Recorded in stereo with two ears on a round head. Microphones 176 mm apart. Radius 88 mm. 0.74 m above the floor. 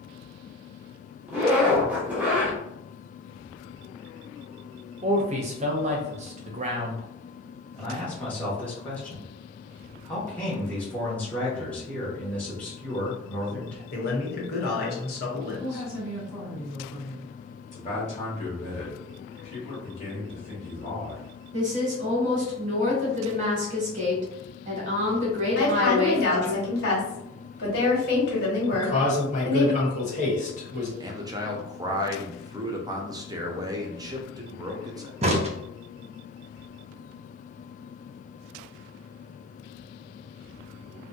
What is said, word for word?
Orpheus fell lifeless to the ground. And I asked myself this question. How came these foreign stragglers here in this obscure northern town? They lend me their good eyes and supple lips. Who has any authority over him? It's a bad time to admit it. People are beginning to think you lie. This is almost north of the Damascus Gate and on the great I've highway. I've had my doubts, I confess, but they are fainter than they were. The cause of my good they... uncle's haste was... And the child cried and threw it upon the stairway and chipped and broke its head.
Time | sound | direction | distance
1.3 | a zipper | 10° right (ahead or behind) | 0.9 m
5.0 | a man speaking | 35° right (ahead or behind) | 0.7 m
7.8 | a man speaking | 10° left (ahead or behind) | 1.0 m
13.9 | a man speaking | 50° left (ahead or behind) | 1.1 m
15.6 | a woman speaking | 15° left (ahead or behind) | 1.6 m
17.7 | a man speaking | 20° left (ahead or behind) | 1.5 m
21.5 | a woman speaking | 35° right (ahead or behind) | 1.3 m
25.6 | a woman speaking | 55° left (ahead or behind) | 1.7 m
28.7 | a man speaking | 40° left (ahead or behind) | 1.4 m
31.0 | a man speaking | 20° right (ahead or behind) | 0.5 m
35.2 | a crack | 35° right (ahead or behind) | 0.5 m